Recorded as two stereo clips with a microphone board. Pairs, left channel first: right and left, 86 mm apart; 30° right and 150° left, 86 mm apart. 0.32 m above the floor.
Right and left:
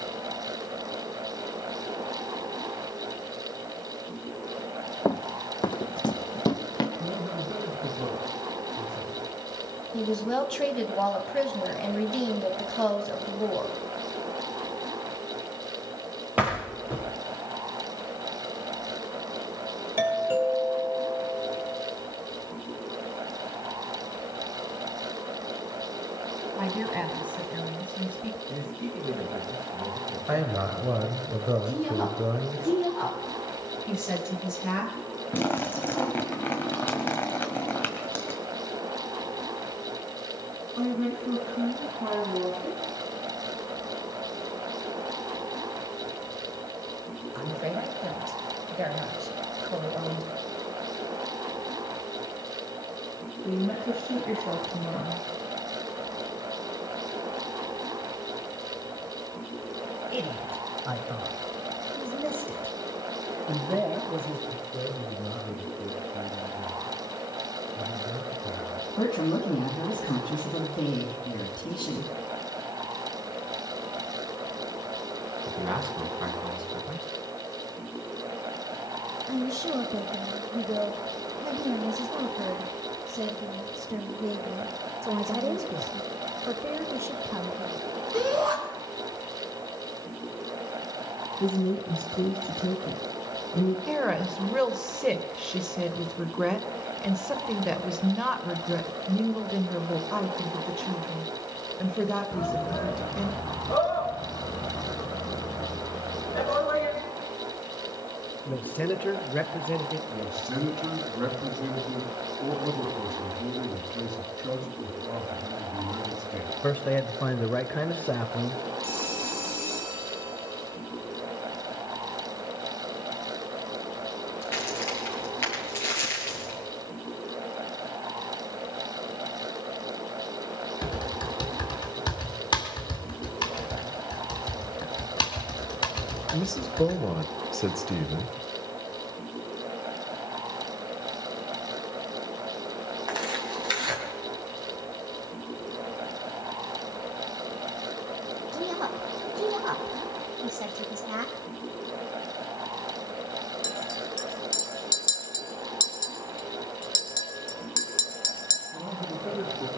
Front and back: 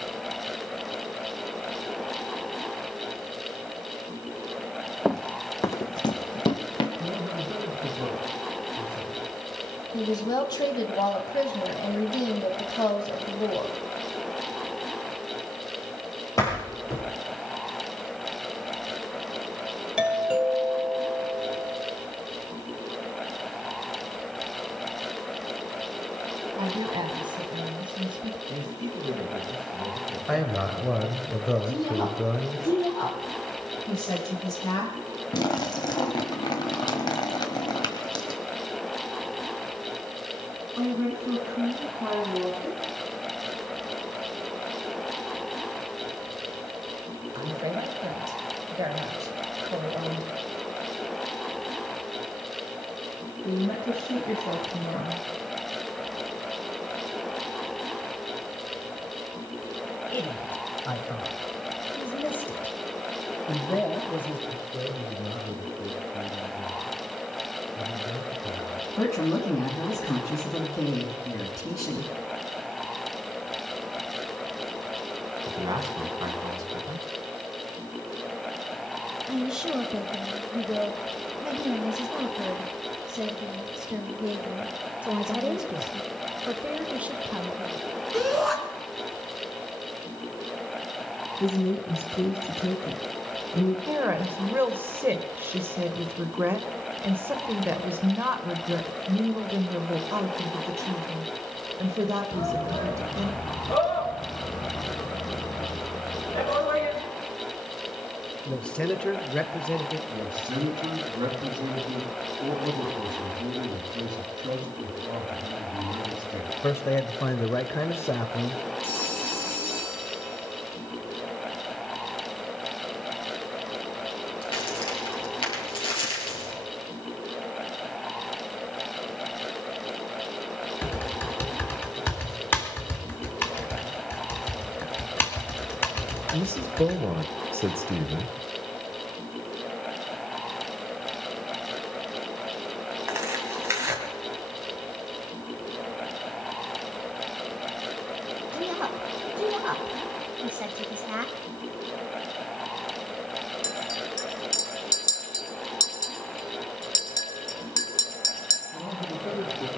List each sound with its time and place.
5.0 s running footsteps: 130° right, 0.5 m; by 6.9 s 55° right, 1.8 m
7.0 s a man speaking: 80° left, 3.5 m
9.9 s a woman speaking: 10° right, 2.5 m
16.4 s a door slam: 20° left, 6.5 m
20.0 s a doorbell: 80° left, 1.5 m
26.6 s a woman speaking: 160° left, 2 m
28.5 s a man speaking: 110° left, 3 m
30.3 s a man speaking: 55° left, 1.4 m
31.6 s a woman speaking: 10° left, 6.5 m
35.3 s a splash: 30° right, 1.4 m
40.8 s a woman speaking: 65° left, 3.5 m
47.4 s a woman speaking: 120° left, 2 m
53.4 s a woman speaking: 5° right, 7.5 m
60.1 s a man speaking: 30° left, 1.7 m
64.5 s a man speaking: 20° left, 6 m
69.0 s a woman speaking: 80° right, 2.5 m
75.5 s a man speaking: 110° left, 2.5 m
79.3 s a woman speaking: 65° left, 1.6 m
85.0 s a woman speaking: 85° left, 0.9 m
88.1 s a shout: 60° left, 3 m
91.4 s a woman speaking: 85° right, 4.5 m
93.9 s a woman speaking: 160° left, 1.5 m
100.1 s a woman speaking: 165° left, 1.5 m
102.3 s a shout: 50° right, 3.5 m
108.5 s a man speaking: 80° right, 0.9 m
110.1 s a man speaking: 120° left, 3 m
116.6 s a man speaking: 40° right, 1.0 m
118.8 s a phone ringing: 30° left, 6.5 m
124.4 s a crack: 25° right, 5.5 m
130.8 s typing on a keyboard: 95° right, 2 m
136.3 s a man speaking: 170° right, 1.0 m
143.1 s tearing paper: 95° left, 2 m
148.5 s a woman speaking: 75° left, 1.4 m
153.6 s a clink: 65° right, 1.7 m
158.7 s a man speaking: 10° left, 9.5 m